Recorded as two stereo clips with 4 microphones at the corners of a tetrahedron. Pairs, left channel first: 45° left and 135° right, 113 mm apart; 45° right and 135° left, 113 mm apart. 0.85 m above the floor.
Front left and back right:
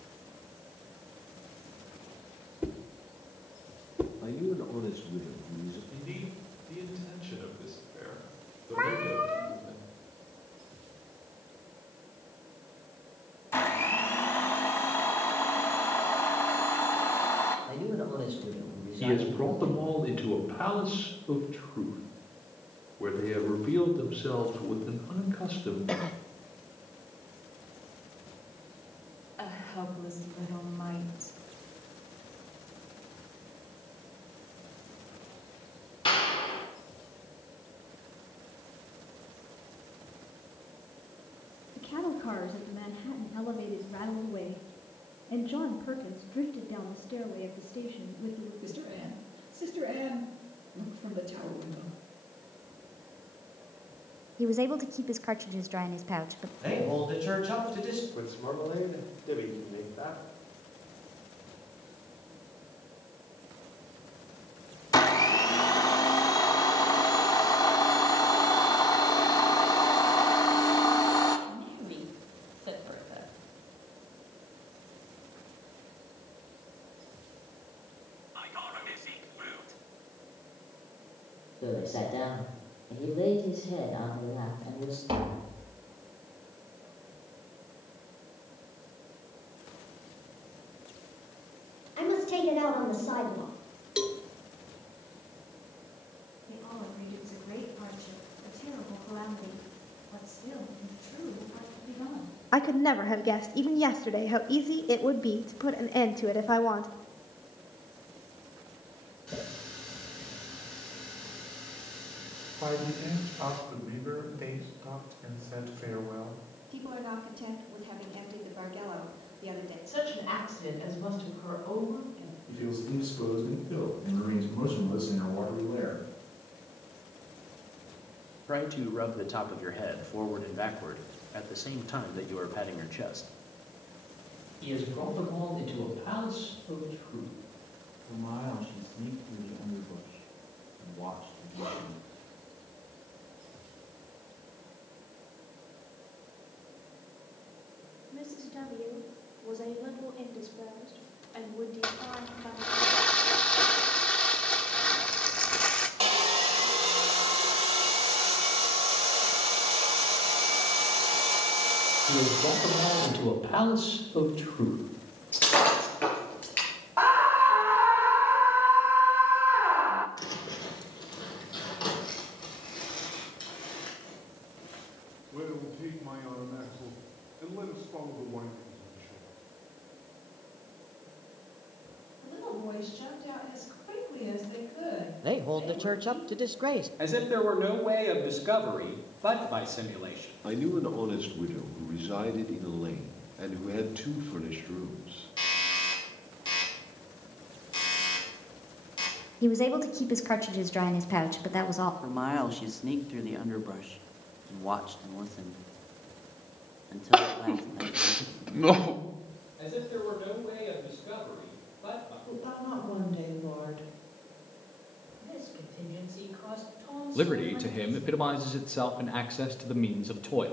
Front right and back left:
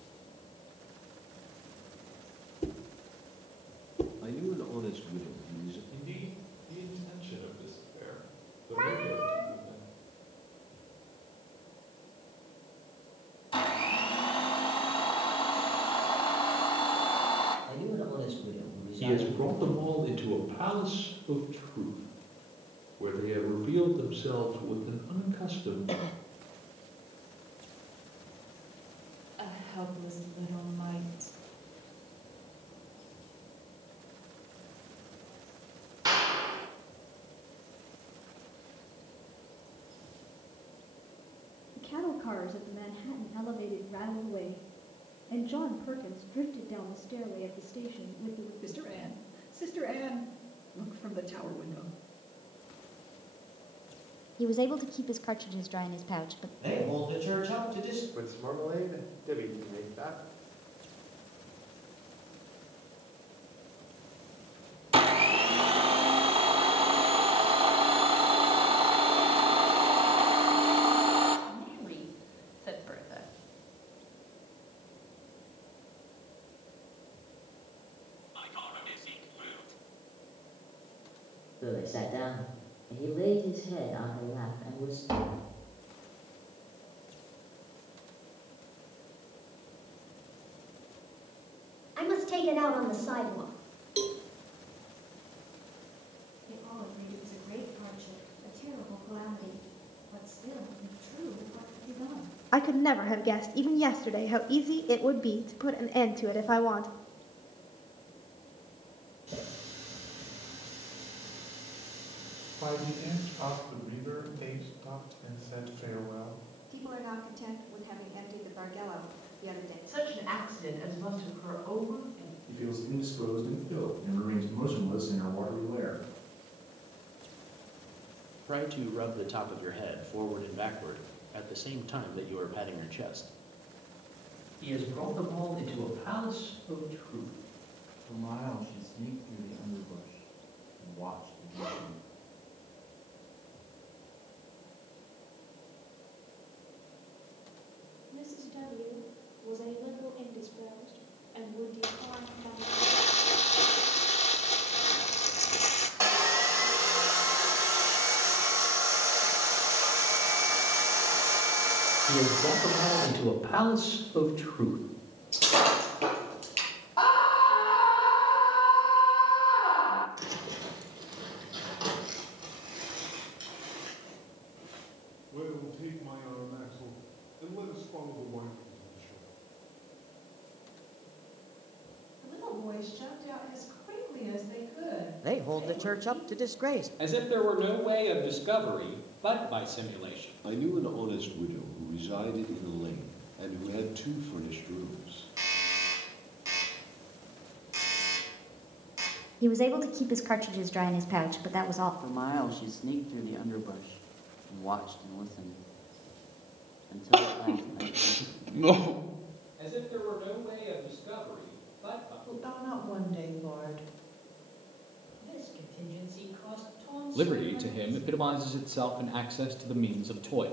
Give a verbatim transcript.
Are you an honest woman, Louisa? Indeed, the intention of this affair. The window to women. Are you an honest widow? He has brought them all into a palace of truth, where they have revealed themselves with an unaccustomed... A helpless little mite. The cattle cars at the Manhattan elevated rattled away, and John Perkins drifted down the stairway of the station with the... Sister Anne, Sister Anne, look from the tower window. He was able to keep his cartridges dry in his pouch, but... They hold the church up to dis... With some marmalade? Debbie can make that. Mary, said Bertha. I got a missing move. So they sat down, and he laid his head on her lap and whispered. I must take it out on the sidewalk. They all agreed it was a great hardship, a terrible calamity, but still, if true, what could be done? I could never have guessed, even yesterday, how easy it would be to put an end to it if I wanted. By the edge of the river, they stopped and said farewell. People are not content with having emptied the Bargello the other day. Such an accident as must occur over and... He feels indisposed and ill, and remains motionless in her watery lair. Try to rub the top of your head forward and backward at the same time that you are patting your chest. He has brought them all into a palace of truth. For a mile she sneaked through the underbrush and watched the mission. Missus W was a little indisposed and would decline coming. He has brought them all into a palace of truth. Well, take my arm, Axel, and let us follow the windings of the shore. The little boys jumped out as quickly as they could. They hold the church up to disgrace. As if there were no way of discovery but by simulation. I knew an honest widow who resided in a lane and who had two furnished rooms. He was able to keep his cartridges dry in his pouch, but that was all. For miles she sneaked through the underbrush and watched and listened until at last night. No. As if there were no way of discovery but by... Oh, not one day, Lord. This contingency cost Tom... Liberty, to him, epitomizes itself in access to the means of toil.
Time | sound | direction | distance
2.6 | a whoosh | 60° right | 0.8 m
4.2 | a man speaking | 50° left | 1.1 m
5.9 | a man speaking | 140° left | 3 m
8.7 | a cat meowing | 150° left | 1.3 m
13.5 | a blender | 15° right | 1.4 m
17.7 | a man speaking | 145° left | 4.5 m
19.0 | a man speaking | 120° left | 2 m
25.9 | a cough | 35° right | 0.7 m
29.4 | a woman speaking | 110° left | 2.5 m
36.0 | a clap | 80° left | 2.5 m
41.8 | a woman speaking | 15° left | 1.2 m
48.6 | a man speaking | 140° right | 1.9 m
54.4 | a woman speaking | 75° right | 0.6 m
56.6 | a man speaking | 140° left | 5 m
58.1 | a man speaking | 75° left | 3 m
64.9 | a blender | 100° left | 1.0 m
71.5 | a woman speaking | 115° right | 1.9 m
78.3 | whispering | 70° right | 0.8 m
81.6 | a man speaking | 20° left | 1.8 m
85.1 | tapping | 175° right | 2.5 m
92.0 | a woman speaking | 45° left | 3.5 m
94.0 | a cowbell | 140° left | 0.9 m
96.5 | a woman speaking | 105° left | 6.5 m
102.5 | a woman speaking | straight ahead | 0.7 m
109.3 | a running tap | 130° left | 7.5 m
112.6 | a man speaking | 160° left | 3.5 m
116.7 | a woman speaking | 170° right | 2.5 m
119.9 | a woman speaking | 60° left | 6.5 m
122.5 | a man speaking | 95° left | 7 m
128.5 | a man speaking | 105° left | 1.5 m
134.6 | a man speaking | 60° left | 5 m
138.1 | a man speaking | 20° left | 3.5 m
141.5 | a zipper | 40° left | 5.5 m
148.1 | a woman speaking | 125° left | 3 m
151.8 | crumpling | 30° right | 0.8 m
156.0 | sawing | 160° right | 1.8 m
162.1 | a man speaking | 20° left | 2 m
165.3 | breaking glass | 120° left | 5.5 m
167.0 | a scream | 70° right | 0.8 m
170.2 | footsteps | 85° left | 1.2 m
175.3 | a man speaking | 155° left | 2.5 m
182.2 | a woman speaking | 75° left | 8 m
185.2 | a man speaking | 175° right | 0.6 m
187.0 | a man speaking | 165° left | 2 m
190.4 | a man speaking | 145° left | 1.5 m
195.4 | a doorbell | 80° left | 2.5 m
199.4 | a woman speaking | 90° left | 1.0 m
202.0 | a man speaking | 45° right | 1.0 m
207.1 | crying | 145° left | 0.6 m
209.6 | a man speaking | 85° left | 4 m
212.3 | a woman speaking | 45° left | 4 m
215.2 | a man speaking | 155° left | 5 m
217.2 | a man speaking | 120° left | 1.0 m